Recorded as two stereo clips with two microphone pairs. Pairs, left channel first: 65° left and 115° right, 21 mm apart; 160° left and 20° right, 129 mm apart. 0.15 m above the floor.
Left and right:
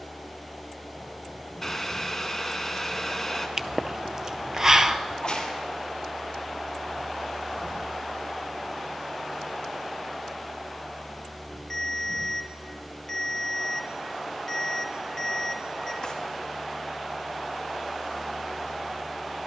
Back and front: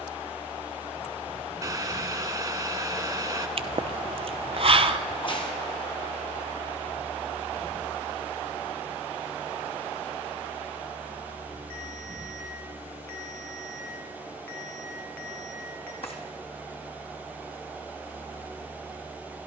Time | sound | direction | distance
1.6 | boiling | straight ahead | 1.1 m
3.6 | a pop | 55° right | 0.6 m
5.1 | a crack | 115° left | 2.5 m
11.7 | a ringtone | 115° left | 1.1 m
16.0 | a drawer | 120° left | 2.5 m